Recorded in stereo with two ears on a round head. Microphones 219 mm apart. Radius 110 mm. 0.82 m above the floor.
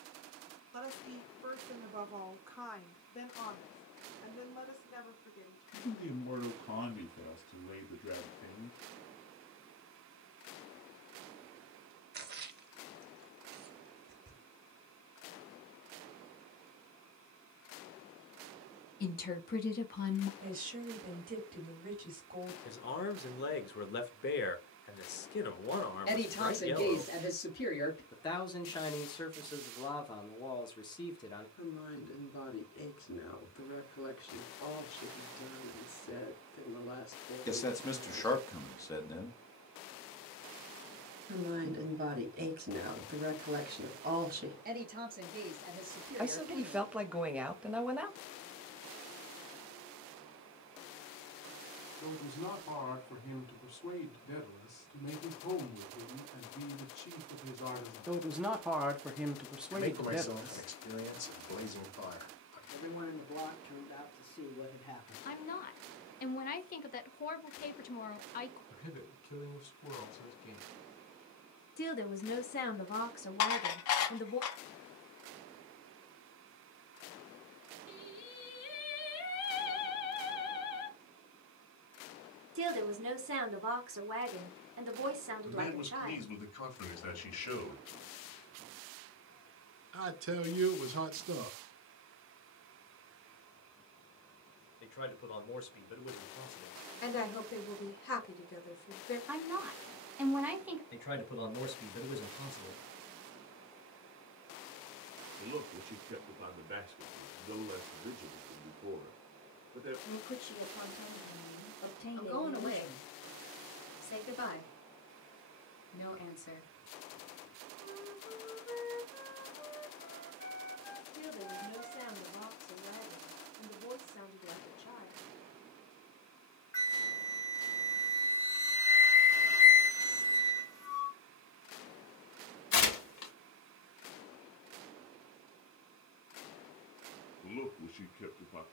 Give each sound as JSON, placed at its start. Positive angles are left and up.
{"t": 0.7, "sound": "a woman speaking", "side_deg": -60, "distance_m": 1.2}
{"t": 5.7, "sound": "a man speaking", "side_deg": 50, "distance_m": 1.2}
{"t": 12.1, "sound": "a splash", "side_deg": -40, "distance_m": 0.7}
{"t": 19.0, "sound": "a woman speaking", "side_deg": 40, "distance_m": 1.1}
{"t": 20.4, "sound": "a woman speaking", "side_deg": -35, "distance_m": 1.7}
{"t": 22.6, "sound": "a man speaking", "side_deg": 45, "distance_m": 0.7}
{"t": 26.1, "sound": "a woman speaking", "side_deg": 40, "distance_m": 1.5}
{"t": 28.1, "sound": "a man speaking", "side_deg": 20, "distance_m": 0.8}
{"t": 31.6, "sound": "a woman speaking", "side_deg": 60, "distance_m": 1.8}
{"t": 37.5, "sound": "a man speaking", "side_deg": 15, "distance_m": 0.8}
{"t": 41.3, "sound": "a woman speaking", "side_deg": -40, "distance_m": 1.2}
{"t": 44.6, "sound": "a woman speaking", "side_deg": -40, "distance_m": 1.1}
{"t": 46.2, "sound": "a woman speaking", "side_deg": -5, "distance_m": 0.6}
{"t": 52.0, "sound": "a man speaking", "side_deg": 45, "distance_m": 1.8}
{"t": 58.1, "sound": "a man speaking", "side_deg": -5, "distance_m": 0.7}
{"t": 59.7, "sound": "a man speaking", "side_deg": 70, "distance_m": 1.4}
{"t": 62.7, "sound": "a man speaking", "side_deg": 25, "distance_m": 1.7}
{"t": 65.2, "sound": "a woman speaking", "side_deg": 35, "distance_m": 0.6}
{"t": 68.7, "sound": "a man speaking", "side_deg": 75, "distance_m": 2.0}
{"t": 71.8, "sound": "a woman speaking", "side_deg": 40, "distance_m": 1.0}
{"t": 73.4, "sound": "dishes clattering", "side_deg": 65, "distance_m": 0.7}
{"t": 77.9, "sound": "singing", "side_deg": 70, "distance_m": 1.9}
{"t": 82.5, "sound": "a woman speaking", "side_deg": -60, "distance_m": 1.2}
{"t": 85.5, "sound": "a man speaking", "side_deg": 75, "distance_m": 1.6}
{"t": 89.9, "sound": "a man speaking", "side_deg": -55, "distance_m": 0.6}
{"t": 94.8, "sound": "a man speaking", "side_deg": 55, "distance_m": 1.3}
{"t": 97.0, "sound": "a woman speaking", "side_deg": 45, "distance_m": 1.2}
{"t": 99.3, "sound": "a woman speaking", "side_deg": -10, "distance_m": 1.0}
{"t": 100.9, "sound": "a man speaking", "side_deg": 80, "distance_m": 2.0}
{"t": 105.4, "sound": "a man speaking", "side_deg": -50, "distance_m": 1.5}
{"t": 110.0, "sound": "a woman speaking", "side_deg": 50, "distance_m": 1.7}
{"t": 112.2, "sound": "a woman speaking", "side_deg": 60, "distance_m": 2.0}
{"t": 117.8, "sound": "a flute", "side_deg": 75, "distance_m": 2.0}
{"t": 121.1, "sound": "a woman speaking", "side_deg": 65, "distance_m": 1.3}
{"t": 126.7, "sound": "a flute", "side_deg": 15, "distance_m": 0.7}
{"t": 132.7, "sound": "tearing paper", "side_deg": 75, "distance_m": 1.5}
{"t": 137.4, "sound": "a man speaking", "side_deg": 30, "distance_m": 0.6}